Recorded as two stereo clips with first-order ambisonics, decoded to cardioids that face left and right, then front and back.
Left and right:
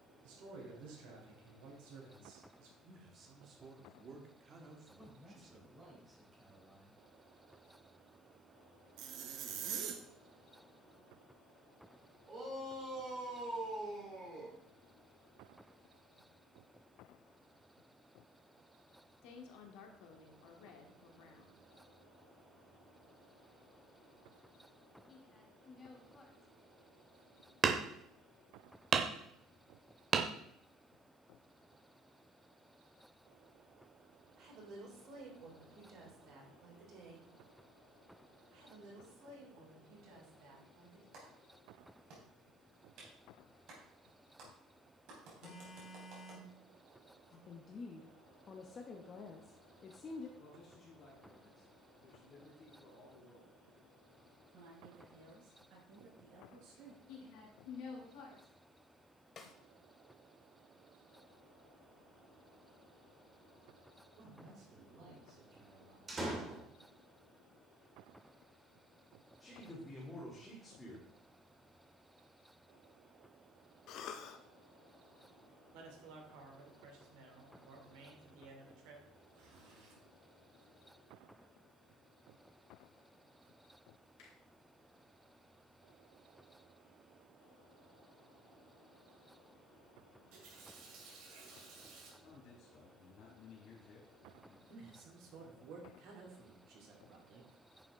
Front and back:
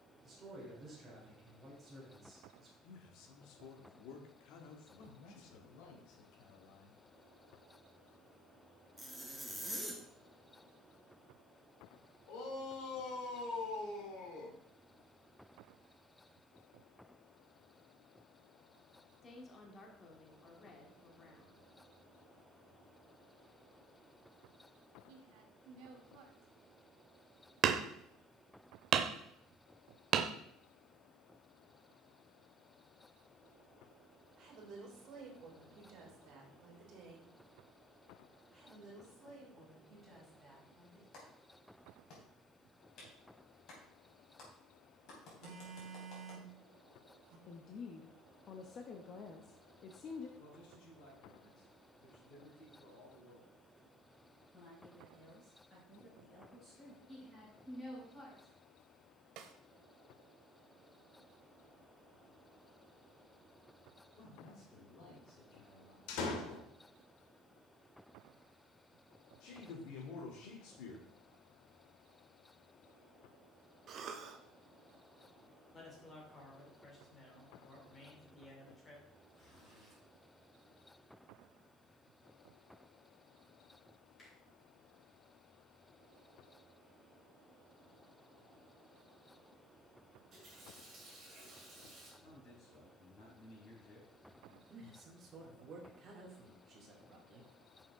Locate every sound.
0.2 s a man speaking: 100° right, 3.5 m
2.8 s a man speaking: 30° right, 1.5 m
5.0 s a man speaking: 10° right, 3 m
9.0 s a zipper: 95° right, 1.0 m
12.3 s a shout: 25° right, 3 m
19.2 s a woman speaking: 70° left, 1.5 m
25.1 s a woman speaking: 165° left, 1.7 m
27.6 s hammering: 145° right, 0.6 m
34.4 s a woman speaking: 135° right, 3.5 m
38.5 s a woman speaking: 95° right, 6 m
41.1 s a clap: 45° right, 3.5 m
45.4 s a phone buzzing: 145° left, 1.7 m
47.5 s a woman speaking: 40° left, 0.8 m
50.4 s a man speaking: 30° left, 3.5 m
54.5 s a woman speaking: 70° right, 4 m
57.1 s a woman speaking: 90° left, 3 m
59.4 s a snare drum: 150° left, 0.9 m
64.2 s a man speaking: 45° right, 2.5 m
66.1 s a door slam: 15° right, 1.7 m
69.4 s a man speaking: 10° left, 1.6 m
73.9 s a cough: 130° left, 1.0 m
75.7 s a man speaking: 75° right, 2.5 m
79.3 s a zipper: 85° right, 6 m
84.2 s a finger snap: 70° left, 3.5 m
90.2 s a running tap: 120° right, 4.5 m
92.2 s a man speaking: 50° left, 4 m
94.7 s a man speaking: 120° right, 2.5 m